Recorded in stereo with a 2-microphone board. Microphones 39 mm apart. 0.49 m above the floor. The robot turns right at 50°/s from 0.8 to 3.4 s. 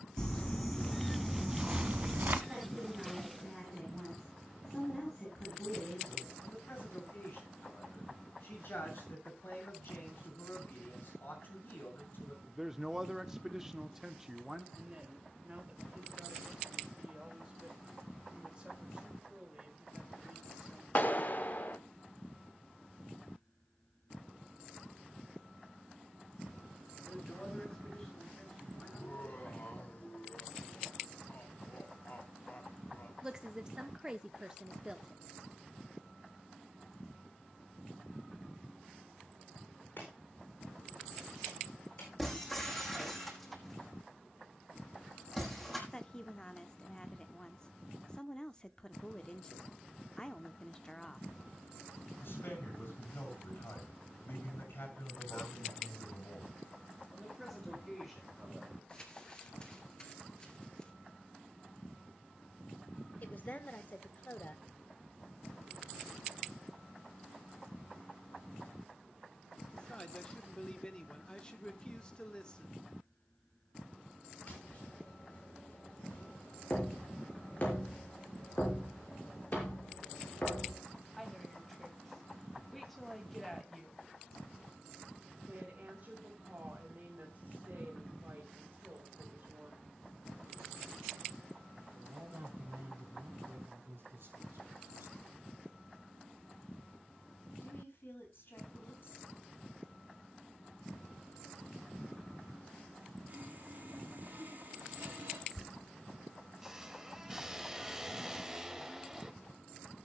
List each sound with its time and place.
0.2 s crumpling: 165° left, 1.0 m; by 2.4 s 115° right, 1.0 m
2.5 s a woman speaking: 25° right, 7.5 m; by 6.3 s 20° left, 7.5 m
6.4 s a man speaking: 60° left (ahead or behind), 6.5 m
12.5 s a man speaking: 15° right (ahead or behind), 0.8 m
14.8 s a man speaking: 25° right (ahead or behind), 2 m
20.9 s a clap: 50° left (ahead or behind), 0.9 m
27.0 s a man speaking: 20° left (ahead or behind), 7.5 m
28.8 s laughter: 45° left (ahead or behind), 2.0 m
33.2 s a woman speaking: 20° right (ahead or behind), 0.7 m
40.0 s chopping: 55° left (ahead or behind), 10 m
42.2 s breaking glass: centre (ahead or behind), 4.5 m
45.9 s a woman speaking: 20° left (ahead or behind), 0.8 m
52.2 s a man speaking: 70° left (ahead or behind), 6.5 m
57.1 s a man speaking: 5° left (ahead or behind), 6.5 m
58.9 s crumpling: 25° left (ahead or behind), 2.5 m
63.2 s a woman speaking: 45° left (ahead or behind), 1.3 m
69.7 s a man speaking: 20° left (ahead or behind), 1.0 m
74.5 s tapping: 40° left (ahead or behind), 6 m
81.2 s a woman speaking: 5° left (ahead or behind), 2.5 m
85.4 s a woman speaking: 45° right (ahead or behind), 3 m
91.8 s a man speaking: 80° right, 4 m
97.6 s a woman speaking: 65° left (ahead or behind), 6 m
103.3 s sawing: 45° right (ahead or behind), 4 m
105.5 s a squeak: 15° right (ahead or behind), 0.7 m